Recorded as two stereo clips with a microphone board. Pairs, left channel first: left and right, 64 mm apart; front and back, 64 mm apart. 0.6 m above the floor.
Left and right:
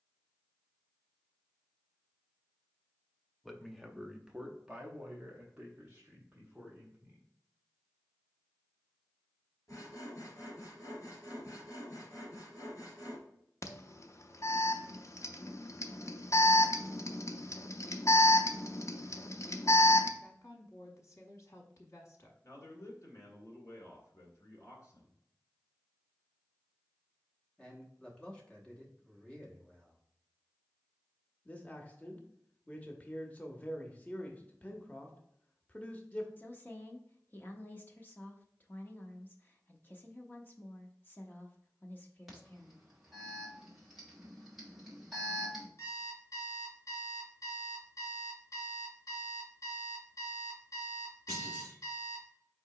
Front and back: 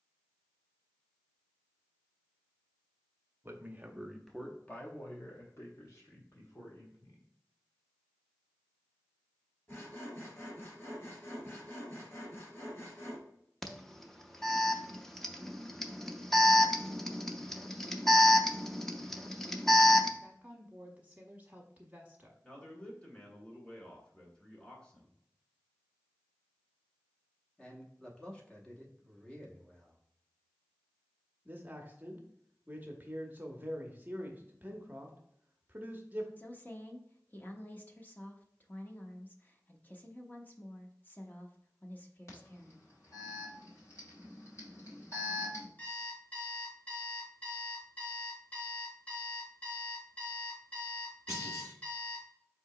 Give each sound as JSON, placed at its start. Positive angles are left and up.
{"t": 3.4, "sound": "a man speaking", "azimuth_deg": 180, "distance_m": 0.7}
{"t": 9.7, "sound": "sawing", "azimuth_deg": 50, "distance_m": 2.5}
{"t": 13.6, "sound": "an alarm", "azimuth_deg": 80, "distance_m": 0.5}
{"t": 20.2, "sound": "a woman speaking", "azimuth_deg": 110, "distance_m": 1.0}
{"t": 22.4, "sound": "a man speaking", "azimuth_deg": 65, "distance_m": 2.0}
{"t": 27.6, "sound": "a man speaking", "azimuth_deg": 45, "distance_m": 1.1}
{"t": 31.4, "sound": "a man speaking", "azimuth_deg": 140, "distance_m": 0.8}
{"t": 36.4, "sound": "a woman speaking", "azimuth_deg": 45, "distance_m": 0.8}
{"t": 42.3, "sound": "an alarm", "azimuth_deg": -5, "distance_m": 1.7}
{"t": 45.8, "sound": "an alarm clock", "azimuth_deg": 60, "distance_m": 2.5}
{"t": 51.3, "sound": "a clunk", "azimuth_deg": 20, "distance_m": 3.0}